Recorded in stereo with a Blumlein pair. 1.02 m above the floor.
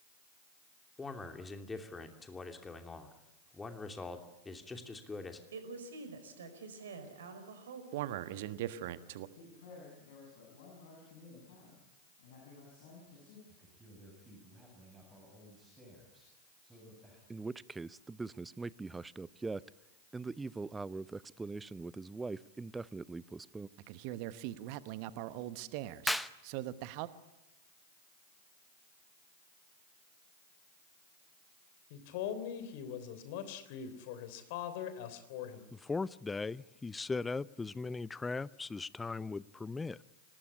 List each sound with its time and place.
1.0 s a man speaking: 10° left, 3 m
5.5 s a woman speaking: 65° right, 5 m
7.9 s a man speaking: 50° right, 1.4 m
9.4 s a man speaking: 55° left, 8.5 m
13.5 s a man speaking: 5° right, 8 m
17.3 s a man speaking: 10° right, 0.6 m
23.8 s a man speaking: 45° right, 1.2 m
26.1 s a clap: straight ahead, 0.8 m
31.9 s a man speaking: 50° left, 3.5 m
35.7 s a man speaking: 10° left, 0.5 m